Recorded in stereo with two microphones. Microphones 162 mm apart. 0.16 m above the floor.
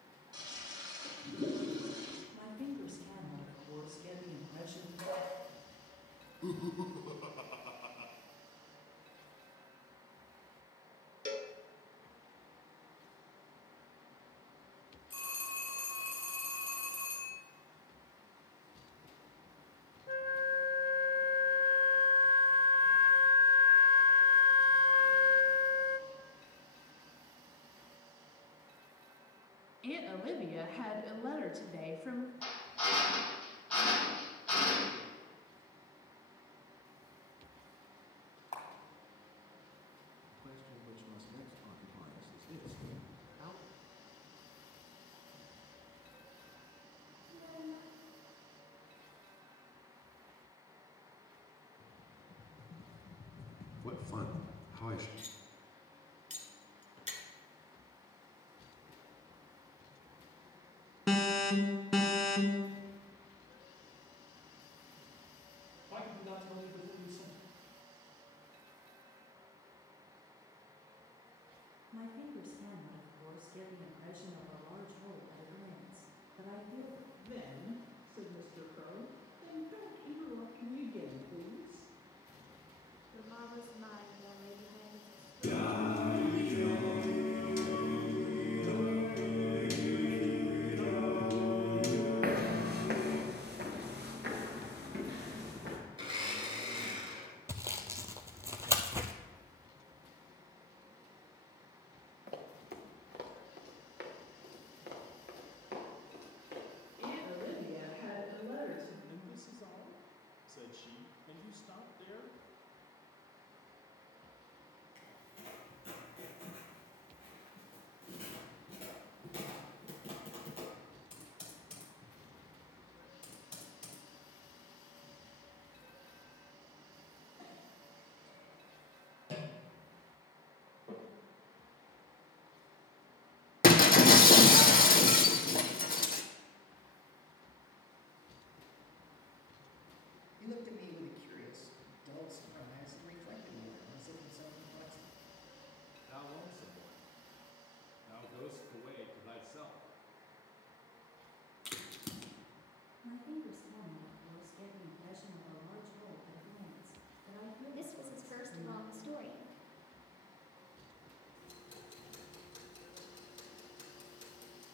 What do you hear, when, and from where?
0.3 s a toilet flushing: 25° right (ahead or behind), 1.9 m
2.3 s a woman speaking: 55° right (ahead or behind), 3 m
5.0 s dishes clattering: 80° right, 3.5 m
6.4 s laughter: 30° left (ahead or behind), 1.2 m
11.2 s a cowbell: 55° right (ahead or behind), 0.9 m
15.1 s a phone ringing: 30° right (ahead or behind), 2.5 m
20.1 s a flute: 60° left (ahead or behind), 0.5 m
29.8 s a woman speaking: centre (ahead or behind), 1.4 m
32.4 s a drill: 5° left (ahead or behind), 4.5 m
38.5 s a camera shutter: 45° left (ahead or behind), 2.5 m
40.3 s a man speaking: 30° right (ahead or behind), 1.3 m
42.6 s a thud: 35° left (ahead or behind), 2.5 m
47.3 s a child speaking: 55° right (ahead or behind), 3 m
51.8 s a rattle: 75° left (ahead or behind), 0.7 m
53.8 s a man speaking: 20° left (ahead or behind), 1.3 m
55.2 s cutlery clinking: 45° right (ahead or behind), 1.3 m
61.1 s an alarm: centre (ahead or behind), 1.2 m
65.9 s a man speaking: 45° right (ahead or behind), 3.5 m
71.9 s a woman speaking: 60° right (ahead or behind), 2.5 m
77.2 s a woman speaking: 30° right (ahead or behind), 2.5 m
83.1 s a woman speaking: 5° right (ahead or behind), 1.6 m
85.4 s singing: 60° left (ahead or behind), 1.4 m
92.2 s footsteps: 65° right (ahead or behind), 0.7 m; by 95.8 s 85° right, 4 m
95.9 s a blender: 30° right (ahead or behind), 1.7 m
97.5 s sawing: 15° right (ahead or behind), 0.7 m
102.3 s running footsteps: 65° right (ahead or behind), 1.3 m; by 107.9 s 80° right, 5 m
107.0 s a woman speaking: 50° right (ahead or behind), 3 m
109.1 s a man speaking: 25° left (ahead or behind), 2 m
115.0 s a squeak: 35° right (ahead or behind), 5 m
121.1 s typing on a keyboard: 5° left (ahead or behind), 3.5 m
127.4 s a clink: 35° right (ahead or behind), 4.5 m
133.6 s breaking glass: 60° left (ahead or behind), 1.0 m
140.4 s a man speaking: 55° left (ahead or behind), 2.5 m
146.1 s a man speaking: 5° left (ahead or behind), 1.3 m
151.7 s a crack: centre (ahead or behind), 1.5 m
153.0 s a woman speaking: 60° right (ahead or behind), 4 m
157.8 s a woman speaking: 40° right (ahead or behind), 1.4 m
161.3 s ticking: 25° left (ahead or behind), 2.5 m